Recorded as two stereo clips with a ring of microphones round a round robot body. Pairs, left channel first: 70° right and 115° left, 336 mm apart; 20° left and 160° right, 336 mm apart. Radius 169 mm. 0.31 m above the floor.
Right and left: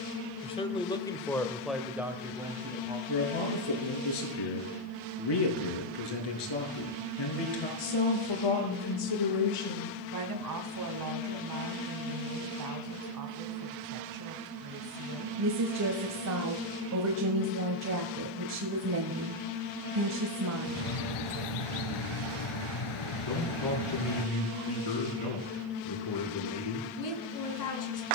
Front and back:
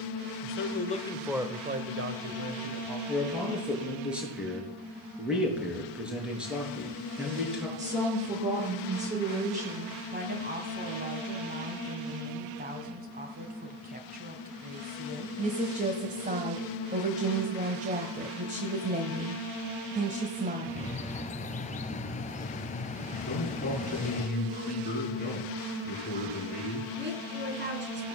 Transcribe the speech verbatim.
I'm certainly looking for it, replied the donkey. Thereupon the footman disappeared, reappeared, presenting Stumpy, and returned. Some forgotten consideration. Madam offer a larger amount than the many thousands offered for the capture of the Great Seal. Missus Joseph sighed over Jimmy's worn jacket, which she was mending. Then she smiled. Don't talk to me, you creeper. Don't, reported the lady.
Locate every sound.
0.4 s a man speaking: straight ahead, 1.6 m; by 3.0 s 170° right, 2.5 m
3.1 s a man speaking: 70° right, 6 m
7.8 s a woman speaking: 90° right, 6.5 m
10.1 s a woman speaking: 140° left, 1.9 m
15.4 s a woman speaking: 140° left, 1.6 m
20.7 s a bird: 50° right, 1.0 m
23.3 s a man speaking: 45° right, 3.5 m
27.0 s a woman speaking: 100° right, 4.5 m